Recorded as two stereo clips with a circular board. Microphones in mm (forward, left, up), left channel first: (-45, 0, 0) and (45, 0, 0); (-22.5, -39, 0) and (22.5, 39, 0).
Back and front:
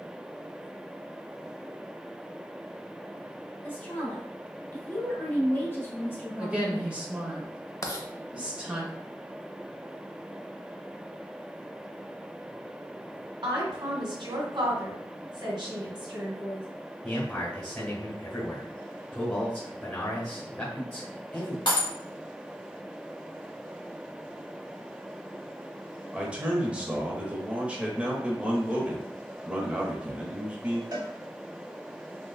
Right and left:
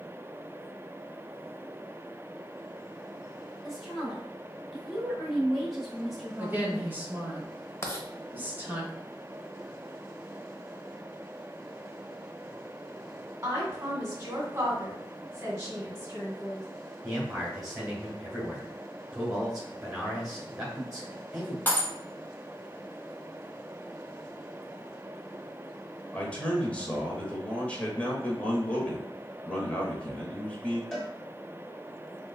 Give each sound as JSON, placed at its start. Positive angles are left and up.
{"t": 3.6, "sound": "a woman speaking", "azimuth_deg": 150, "distance_m": 1.3}
{"t": 6.4, "sound": "a woman speaking", "azimuth_deg": 50, "distance_m": 1.1}
{"t": 7.8, "sound": "writing", "azimuth_deg": -160, "distance_m": 0.6}
{"t": 13.4, "sound": "a woman speaking", "azimuth_deg": 10, "distance_m": 1.5}
{"t": 17.0, "sound": "a man speaking", "azimuth_deg": 135, "distance_m": 1.2}
{"t": 21.7, "sound": "breaking glass", "azimuth_deg": 170, "distance_m": 1.6}
{"t": 26.1, "sound": "a man speaking", "azimuth_deg": -60, "distance_m": 1.0}
{"t": 30.9, "sound": "a cowbell", "azimuth_deg": -35, "distance_m": 1.3}